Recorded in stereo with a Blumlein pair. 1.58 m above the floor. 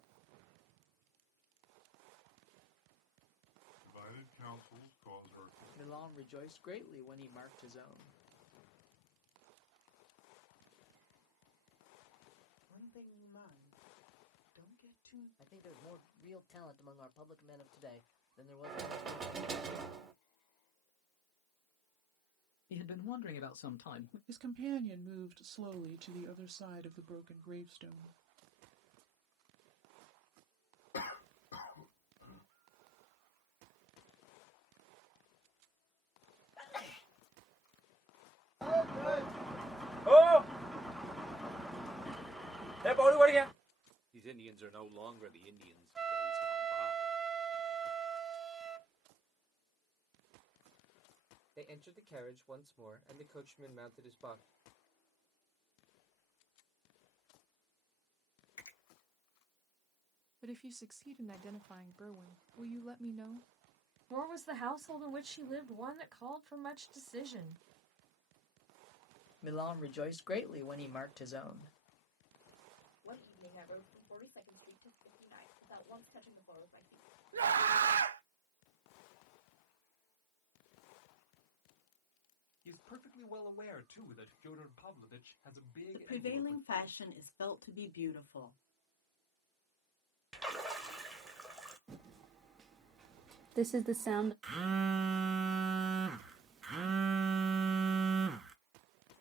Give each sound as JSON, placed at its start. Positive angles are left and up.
{"t": 3.8, "sound": "a man speaking", "azimuth_deg": 55, "distance_m": 1.4}
{"t": 5.8, "sound": "a man speaking", "azimuth_deg": 35, "distance_m": 0.7}
{"t": 12.7, "sound": "a woman speaking", "azimuth_deg": 60, "distance_m": 1.2}
{"t": 15.4, "sound": "a man speaking", "azimuth_deg": 20, "distance_m": 0.9}
{"t": 18.6, "sound": "knocking", "azimuth_deg": -20, "distance_m": 0.9}
{"t": 22.7, "sound": "a man speaking", "azimuth_deg": 50, "distance_m": 0.5}
{"t": 24.3, "sound": "a woman speaking", "azimuth_deg": -40, "distance_m": 0.7}
{"t": 30.9, "sound": "a cough", "azimuth_deg": 70, "distance_m": 1.2}
{"t": 36.6, "sound": "a sneeze", "azimuth_deg": 15, "distance_m": 0.9}
{"t": 38.6, "sound": "a shout", "azimuth_deg": 0, "distance_m": 0.6}
{"t": 44.1, "sound": "a man speaking", "azimuth_deg": -20, "distance_m": 0.7}
{"t": 46.0, "sound": "a flute", "azimuth_deg": -5, "distance_m": 0.5}
{"t": 51.6, "sound": "a man speaking", "azimuth_deg": -5, "distance_m": 0.8}
{"t": 58.6, "sound": "a finger snap", "azimuth_deg": 65, "distance_m": 1.0}
{"t": 60.4, "sound": "a woman speaking", "azimuth_deg": -10, "distance_m": 0.5}
{"t": 64.1, "sound": "a woman speaking", "azimuth_deg": -20, "distance_m": 1.1}
{"t": 69.4, "sound": "a man speaking", "azimuth_deg": 25, "distance_m": 0.9}
{"t": 73.0, "sound": "a woman speaking", "azimuth_deg": 65, "distance_m": 1.1}
{"t": 77.3, "sound": "a scream", "azimuth_deg": -65, "distance_m": 0.6}
{"t": 82.7, "sound": "a man speaking", "azimuth_deg": 50, "distance_m": 1.2}
{"t": 85.9, "sound": "a woman speaking", "azimuth_deg": 65, "distance_m": 0.8}
{"t": 90.3, "sound": "a splash", "azimuth_deg": -5, "distance_m": 0.9}
{"t": 91.9, "sound": "typing on a keyboard", "azimuth_deg": -25, "distance_m": 0.5}
{"t": 94.4, "sound": "a phone buzzing", "azimuth_deg": -20, "distance_m": 0.5}